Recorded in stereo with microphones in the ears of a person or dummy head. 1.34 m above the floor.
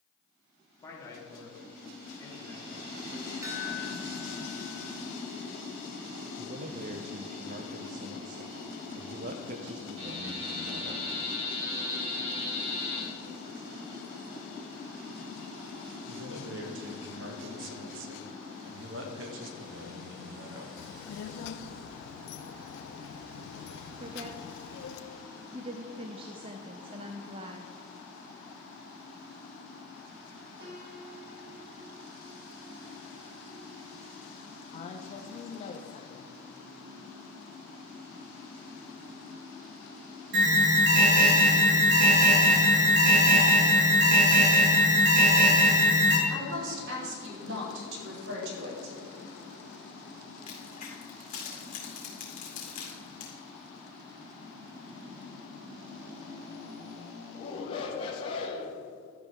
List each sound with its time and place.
0.8 s a man speaking: 20° left (ahead or behind), 3 m; by 3.3 s 15° left (ahead or behind), 5.5 m
3.4 s a chime: 20° right (ahead or behind), 1.8 m
6.4 s a man speaking: 50° right (ahead or behind), 0.6 m
10.0 s a buzzer: 65° right (ahead or behind), 3.5 m
16.1 s a man speaking: 70° right (ahead or behind), 1.6 m
20.8 s a child speaking: 75° left (ahead or behind), 0.7 m
24.0 s a woman speaking: 35° right (ahead or behind), 0.6 m
30.6 s a piano: 65° right (ahead or behind), 2 m
34.7 s a woman speaking: 40° left (ahead or behind), 0.8 m
40.3 s an alarm: 65° right (ahead or behind), 3.5 m
46.3 s a woman speaking: 70° right (ahead or behind), 4 m
50.5 s a crack: 45° left (ahead or behind), 2.5 m
57.3 s a shout: 30° left (ahead or behind), 3.5 m